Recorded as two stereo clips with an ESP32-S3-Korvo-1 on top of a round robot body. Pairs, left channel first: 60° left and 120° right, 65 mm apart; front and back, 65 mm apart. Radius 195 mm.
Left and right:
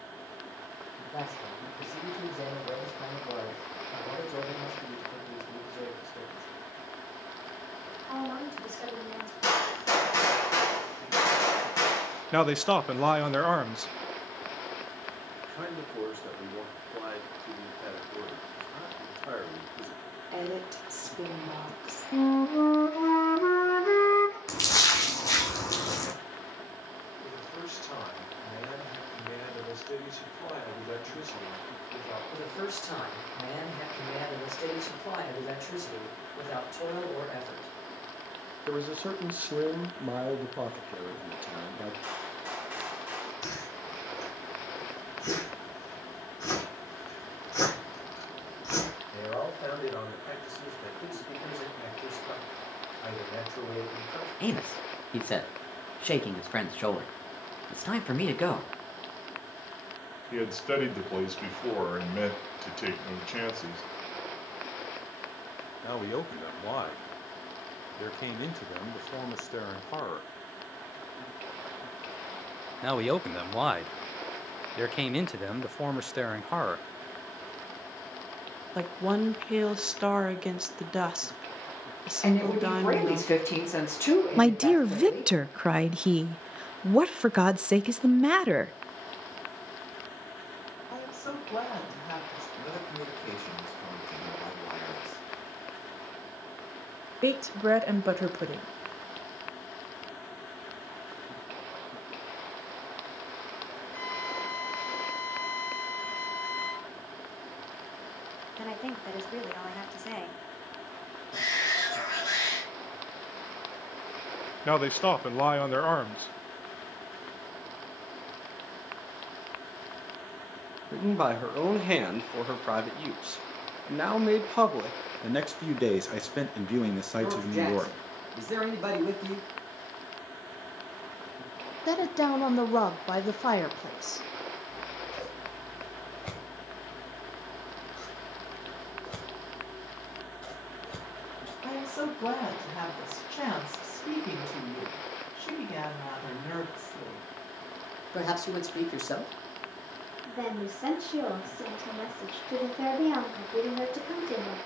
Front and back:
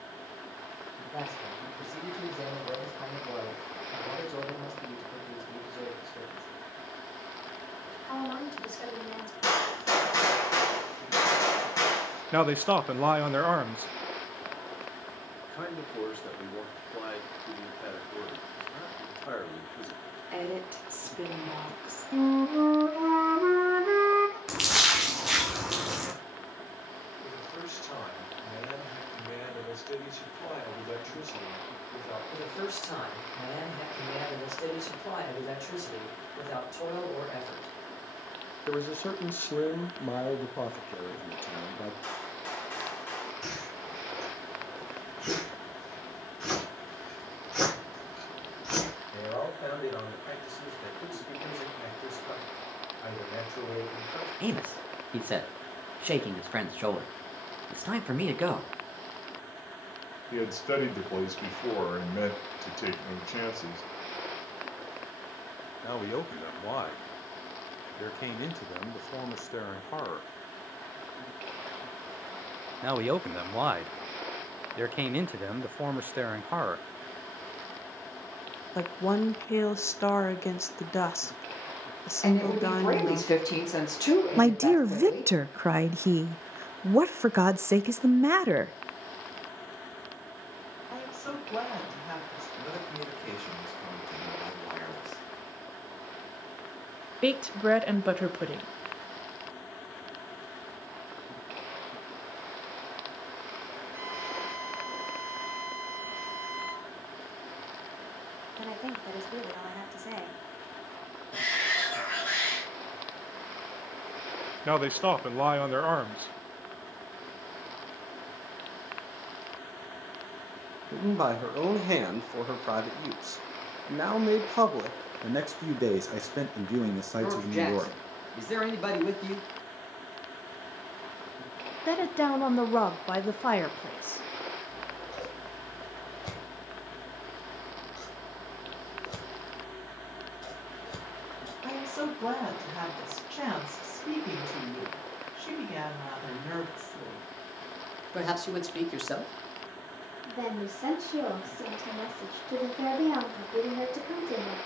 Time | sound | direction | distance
1.1 | a man speaking | 100° left | 5.5 m
8.1 | a woman speaking | 65° right | 4 m
9.4 | a gunshot | 35° left | 3.5 m
12.3 | a man speaking | 170° left | 0.7 m
15.4 | a man speaking | 65° right | 2.0 m
20.3 | a woman speaking | 115° right | 3 m
22.1 | a flute | 115° left | 0.7 m
24.5 | a splash | 95° left | 1.0 m
27.2 | a man speaking | 35° left | 3.5 m
32.3 | a man speaking | 35° left | 5 m
38.7 | a man speaking | 55° right | 1.3 m
42.0 | a gunshot | 55° right | 3.5 m
43.4 | a whoosh | 85° left | 5 m
49.1 | a man speaking | 30° left | 4 m
54.4 | a man speaking | 125° left | 1.4 m
60.3 | a man speaking | 15° right | 2 m
65.8 | a man speaking | 35° left | 0.8 m
72.8 | a man speaking | 160° left | 0.6 m
78.8 | a woman speaking | 40° right | 0.9 m
82.2 | a woman speaking | 15° left | 2.5 m
84.4 | a woman speaking | 170° left | 0.5 m
90.9 | a woman speaking | 85° left | 5 m
92.6 | a man speaking | 90° left | 3.5 m
97.2 | a woman speaking | 110° right | 0.9 m
103.9 | a violin | 125° left | 2.0 m
108.6 | a woman speaking | 140° left | 1.6 m
111.3 | a shout | 65° left | 5.5 m
114.7 | a man speaking | 125° left | 0.6 m
120.9 | a man speaking | 170° left | 1.1 m
125.2 | a man speaking | 160° left | 0.8 m
127.2 | a man speaking | 75° right | 1.4 m
131.9 | a woman speaking | 55° left | 1.0 m
134.7 | scissors | 10° right | 1.4 m
141.6 | a woman speaking | 100° left | 3.5 m
148.1 | a man speaking | 90° left | 1.7 m
150.3 | a woman speaking | 175° right | 2.5 m